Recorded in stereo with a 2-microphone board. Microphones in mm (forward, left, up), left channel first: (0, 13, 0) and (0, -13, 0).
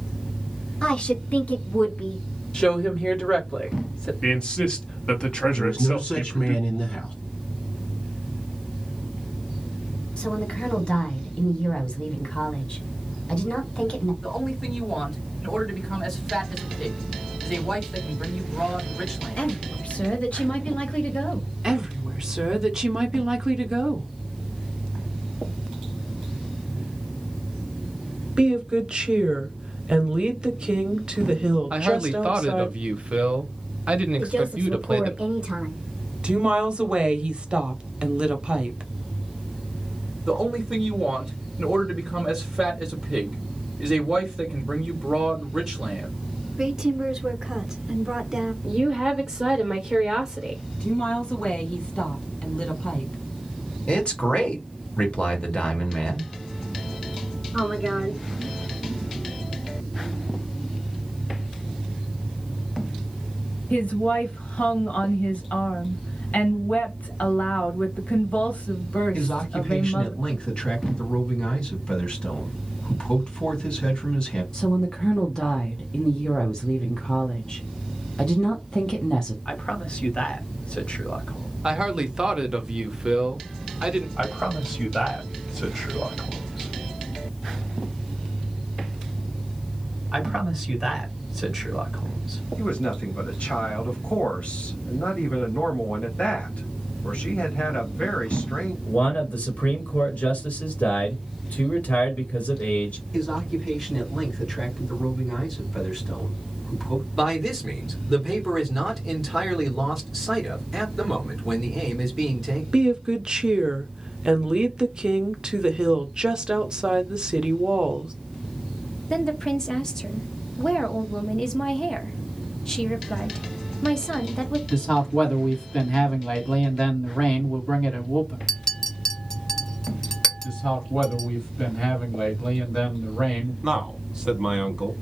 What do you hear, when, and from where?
0.8 s a woman speaking: 40° left (ahead or behind), 0.8 m; by 2.2 s 35° left (ahead or behind), 0.9 m
2.5 s a woman speaking: 25° left (ahead or behind), 1.1 m
4.2 s a man speaking: 35° left (ahead or behind), 0.9 m
5.6 s a man speaking: 45° left (ahead or behind), 1.5 m
10.2 s a woman speaking: 45° left (ahead or behind), 1.2 m
14.2 s a man speaking: centre (ahead or behind), 1.3 m
19.4 s a woman speaking: 50° left (ahead or behind), 1.2 m
21.6 s a woman speaking: 15° right (ahead or behind), 0.6 m
28.4 s a woman speaking: 35° right (ahead or behind), 0.8 m
31.7 s a man speaking: 55° right (ahead or behind), 0.6 m
34.2 s a woman speaking: 40° right (ahead or behind), 0.6 m
36.2 s a woman speaking: 35° right (ahead or behind), 0.7 m
40.3 s a man speaking: 10° right (ahead or behind), 0.9 m
46.6 s a woman speaking: 20° right (ahead or behind), 0.6 m
48.6 s a woman speaking: 20° right (ahead or behind), 0.8 m
50.8 s a woman speaking: 40° left (ahead or behind), 1.6 m
53.9 s a man speaking: 45° left (ahead or behind), 1.2 m
57.5 s a woman speaking: 5° right (ahead or behind), 0.8 m
63.7 s a woman speaking: 70° left (ahead or behind), 1.0 m
69.1 s a man speaking: 35° left (ahead or behind), 1.6 m
74.5 s a woman speaking: 20° left (ahead or behind), 0.6 m
79.5 s a man speaking: 45° left (ahead or behind), 0.8 m
81.6 s a man speaking: 25° right (ahead or behind), 0.6 m
84.2 s a man speaking: 5° left (ahead or behind), 0.9 m
90.1 s a man speaking: 5° right (ahead or behind), 1.4 m
92.6 s a man speaking: 55° left (ahead or behind), 1.1 m
98.9 s a man speaking: 90° left, 0.9 m
103.1 s a man speaking: centre (ahead or behind), 1.4 m
107.2 s a man speaking: centre (ahead or behind), 1.0 m
112.7 s a woman speaking: 30° right (ahead or behind), 0.5 m
119.1 s a woman speaking: 20° left (ahead or behind), 0.8 m
124.7 s a man speaking: 20° left (ahead or behind), 1.4 m
128.5 s a clink: 20° left (ahead or behind), 0.6 m
130.4 s a man speaking: 20° left (ahead or behind), 1.3 m
133.6 s a man speaking: 30° right (ahead or behind), 1.0 m